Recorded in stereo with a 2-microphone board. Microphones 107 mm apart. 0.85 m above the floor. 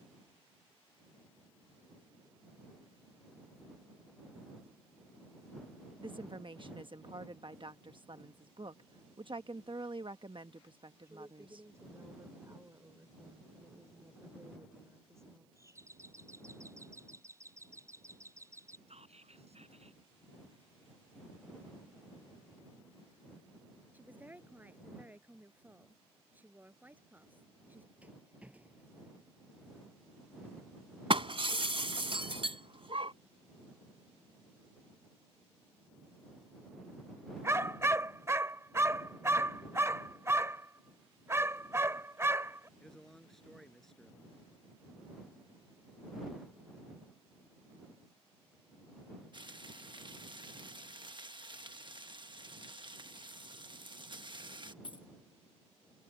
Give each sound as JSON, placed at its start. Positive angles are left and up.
{"t": 6.0, "sound": "a woman speaking", "side_deg": -50}
{"t": 11.1, "sound": "a woman speaking", "side_deg": -25}
{"t": 15.6, "sound": "a doorbell", "side_deg": -25}
{"t": 18.9, "sound": "whispering", "side_deg": -75}
{"t": 23.9, "sound": "a woman speaking", "side_deg": -15}
{"t": 28.0, "sound": "a rattle", "side_deg": -15}
{"t": 31.1, "sound": "breaking glass", "side_deg": -55}
{"t": 37.4, "sound": "a dog barking", "side_deg": -25}
{"t": 42.8, "sound": "a man speaking", "side_deg": 5}
{"t": 49.3, "sound": "frying", "side_deg": -45}
{"t": 54.8, "sound": "keys jangling", "side_deg": 50}